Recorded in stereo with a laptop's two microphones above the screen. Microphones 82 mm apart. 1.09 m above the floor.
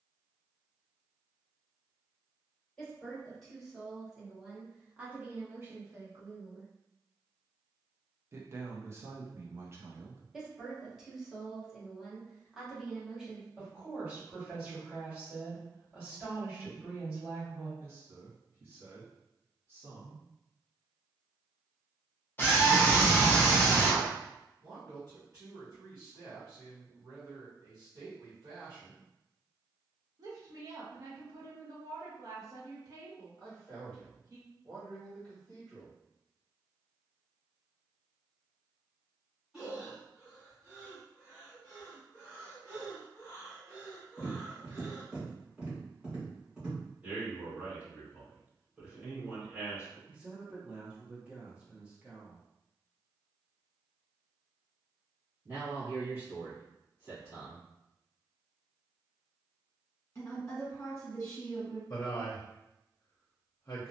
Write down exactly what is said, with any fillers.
This birth of two souls into one ought to be an emotion for the gloom. Sit down beside me, my child. This birth of two souls into one ought to be an emotion f "Of course," Professor Crafts said, astonished at Brien's lack of a "Yes, sir," he said. "Some." Longbill took two or three steps in rather a stately fashion. Lift me up and I can put him in the water glass on your table. I found him, He wandering in the cathedral. There you are right in replying. But if anyone asks, He sat up at last with a gasp and a scowl. "Now I'll hear your story," said Tom. And on other parts of the shield were But I I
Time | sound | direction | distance
2.8 | a woman speaking | 10° left (ahead or behind) | 1.6 m
8.3 | a man speaking | 30° right (ahead or behind) | 0.5 m
10.3 | a woman speaking | 5° right (ahead or behind) | 0.9 m
13.6 | a woman speaking | 15° right (ahead or behind) | 1.7 m
17.8 | a man speaking | 30° right (ahead or behind) | 1.5 m
22.4 | a scream | 25° left (ahead or behind) | 0.8 m
24.6 | a man speaking | 45° right (ahead or behind) | 1.0 m
30.2 | a woman speaking | 50° right (ahead or behind) | 1.0 m
33.4 | a man speaking | 15° left (ahead or behind) | 1.6 m
39.5 | breathing | 5° right (ahead or behind) | 1.9 m
44.2 | tapping | 15° right (ahead or behind) | 1.2 m
47.0 | a man speaking | 15° right (ahead or behind) | 1.4 m
50.1 | a man speaking | 15° right (ahead or behind) | 0.5 m
55.5 | a man speaking | 35° right (ahead or behind) | 1.5 m
60.1 | a woman speaking | 35° left (ahead or behind) | 1.3 m
61.9 | a man speaking | 50° left (ahead or behind) | 0.6 m